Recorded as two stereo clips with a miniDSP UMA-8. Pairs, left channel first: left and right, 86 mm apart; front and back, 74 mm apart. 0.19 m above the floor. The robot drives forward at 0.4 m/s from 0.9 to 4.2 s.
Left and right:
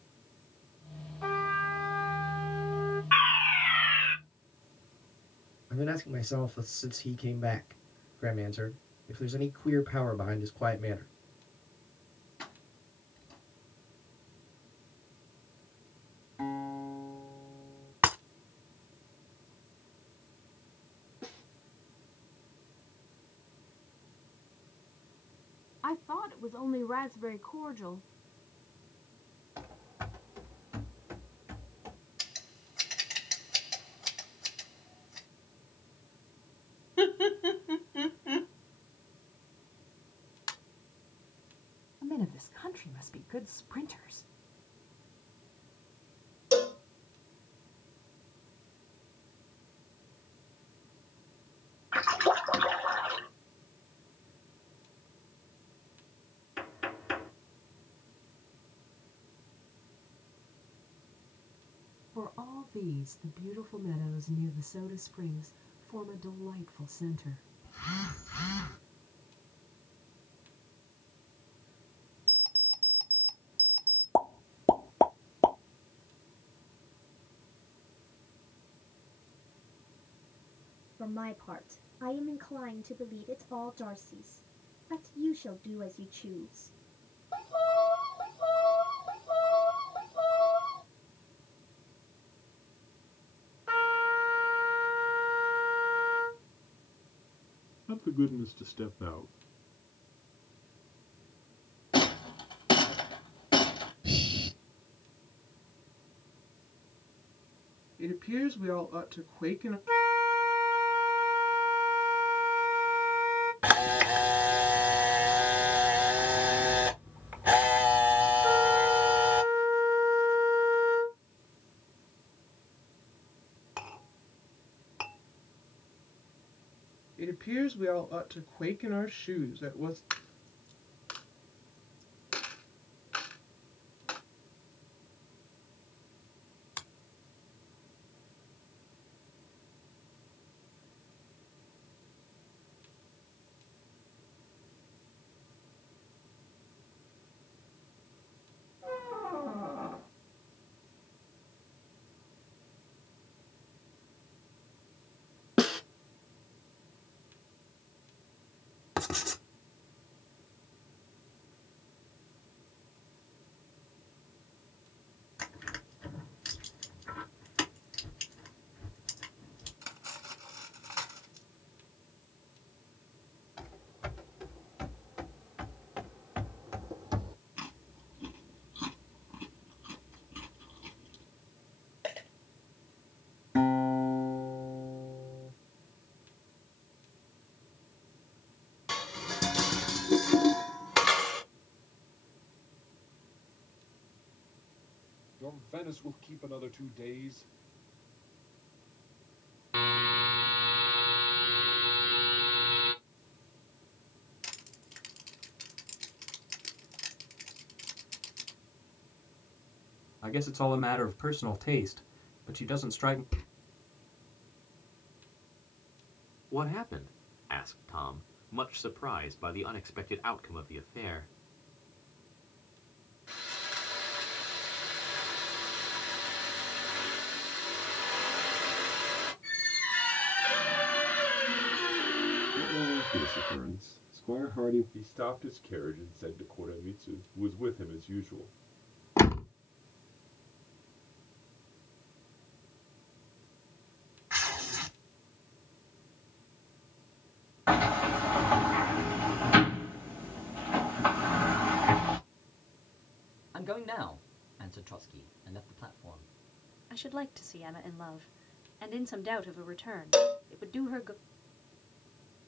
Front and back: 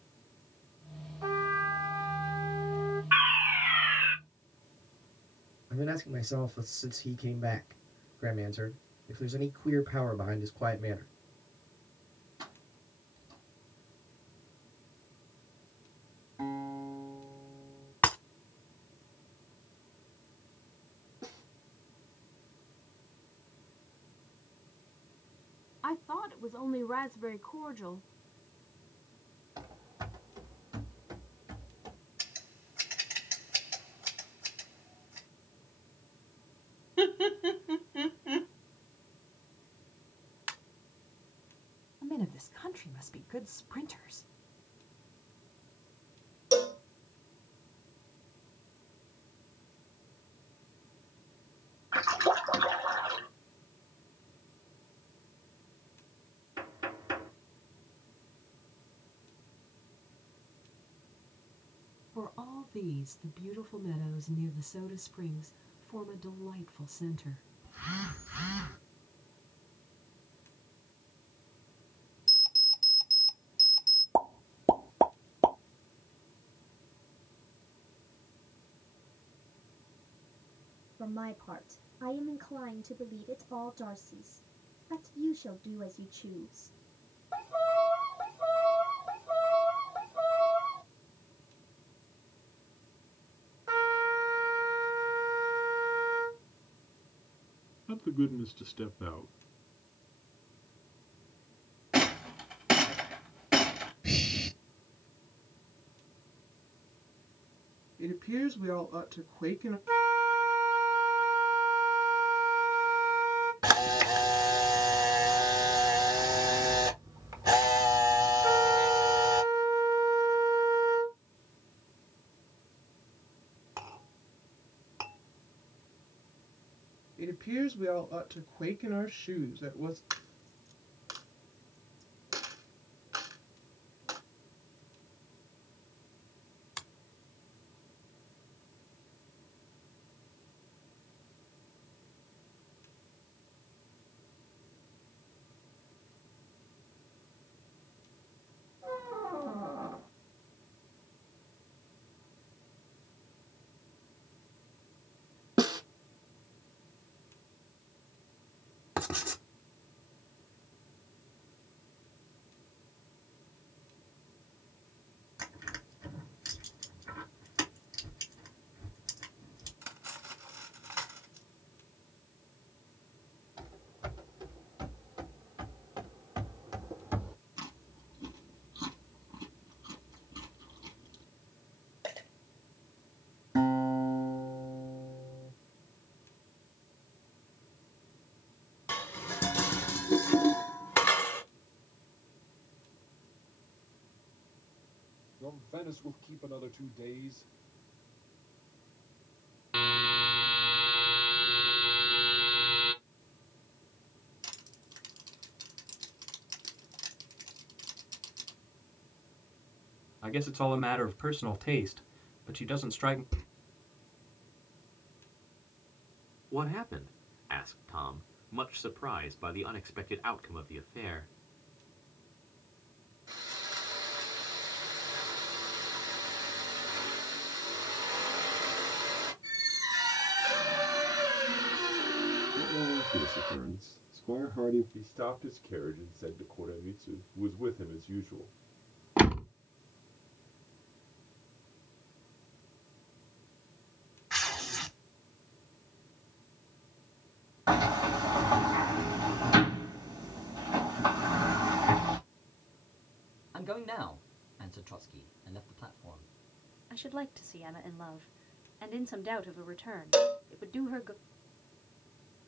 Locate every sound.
1.2 s a trumpet: 170° left, 1.9 m; by 3.0 s 175° left, 2.5 m
3.1 s a fire alarm: 150° left, 2.5 m; by 4.2 s 155° left, 2.5 m
5.7 s a man speaking: 170° left, 2.5 m
12.4 s keys jangling: 170° left, 2.5 m
16.4 s a guitar: 165° right, 3.5 m
18.0 s breaking glass: 45° right, 0.7 m
21.2 s a snare drum: 160° right, 3.5 m
25.8 s a woman speaking: 65° left, 1.0 m
29.6 s running footsteps: 150° right, 1.4 m
32.2 s scissors: 175° right, 1.5 m
37.0 s laughter: 130° left, 1.1 m
40.5 s a ringtone: 120° left, 1.5 m
42.0 s a woman speaking: 60° left, 1.0 m
46.5 s a cowbell: 145° right, 1.9 m
51.9 s a splash: 155° right, 3.5 m
56.6 s knocking: 175° right, 2.5 m
62.1 s a woman speaking: 95° right, 1.3 m
67.6 s a phone buzzing: 135° left, 1.3 m
72.3 s an alarm clock: 100° right, 0.5 m
74.2 s a pop: 140° left, 1.0 m
81.0 s a woman speaking: 150° right, 3 m
87.3 s a violin: 110° left, 1.2 m
93.7 s a trumpet: 160° right, 1.4 m
97.9 s a man speaking: 80° left, 1.5 m
101.9 s a rattle: 100° left, 1.1 m
104.0 s breathing: 85° right, 0.5 m
108.0 s a woman speaking: 155° right, 2.5 m
109.9 s a flute: 140° right, 1.3 m
113.6 s a camera shutter: 160° right, 1.1 m
118.4 s a trumpet: 145° right, 1.0 m
123.8 s a clink: 165° right, 1.1 m
127.2 s a woman speaking: 170° left, 2.5 m
130.1 s a dropped coin: 165° left, 0.8 m
136.8 s a finger snap: 75° left, 1.3 m
148.8 s a squeak: 145° right, 2.5 m
155.6 s a snare drum: 175° right, 0.9 m
159.0 s writing: straight behind, 1.3 m
165.4 s crushing: 170° left, 2.5 m
169.8 s cutlery clinking: 135° right, 1.1 m
173.6 s running footsteps: straight behind, 3 m; by 177.4 s 95° right, 0.5 m
177.6 s chewing: 155° right, 3.5 m
182.0 s a dropped coin: 165° right, 2.5 m
183.6 s a guitar: 155° right, 3 m
188.9 s dishes clattering: 5° left, 0.9 m
195.4 s a man speaking: 175° right, 3.5 m
199.7 s a buzzer: 115° right, 1.3 m
204.4 s crushing: 175° left, 1.9 m
210.2 s a man speaking: 110° left, 1.4 m
213.3 s a door slam: 170° left, 1.5 m
216.5 s a man speaking: 135° left, 1.4 m
223.3 s sawing: 165° right, 3 m
229.4 s a squeak: 160° left, 0.9 m
232.6 s a man speaking: 155° right, 3.5 m
234.9 s a man speaking: 165° right, 3 m
239.2 s a door slam: 120° left, 0.9 m
244.3 s tearing paper: 80° right, 0.9 m
247.7 s a sliding door: 160° right, 2 m
253.5 s a man speaking: 150° right, 1.2 m
256.9 s a woman speaking: 165° right, 1.0 m
260.1 s a cowbell: 145° right, 0.5 m